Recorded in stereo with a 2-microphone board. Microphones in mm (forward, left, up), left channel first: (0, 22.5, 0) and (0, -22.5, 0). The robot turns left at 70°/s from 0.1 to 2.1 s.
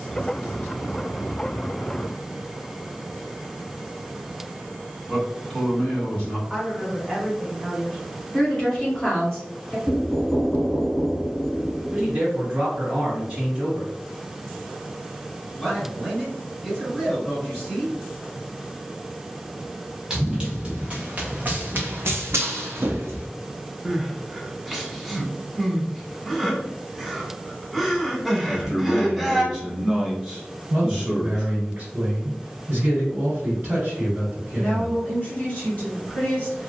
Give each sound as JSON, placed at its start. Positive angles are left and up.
{"t": 5.1, "sound": "a man speaking", "side_deg": 20, "distance_m": 1.7}
{"t": 6.5, "sound": "a woman speaking", "side_deg": 0, "distance_m": 1.0}
{"t": 8.3, "sound": "a woman speaking", "side_deg": 15, "distance_m": 1.9}
{"t": 9.9, "sound": "knocking", "side_deg": 0, "distance_m": 1.0}
{"t": 11.9, "sound": "a man speaking", "side_deg": -10, "distance_m": 1.4}
{"t": 15.6, "sound": "a man speaking", "side_deg": 15, "distance_m": 1.8}
{"t": 20.1, "sound": "running footsteps", "side_deg": -10, "distance_m": 1.3}
{"t": 23.9, "sound": "crying", "side_deg": -5, "distance_m": 0.6}
{"t": 28.4, "sound": "a man speaking", "side_deg": -10, "distance_m": 1.1}
{"t": 30.7, "sound": "a man speaking", "side_deg": -40, "distance_m": 1.7}
{"t": 34.6, "sound": "a woman speaking", "side_deg": 35, "distance_m": 1.5}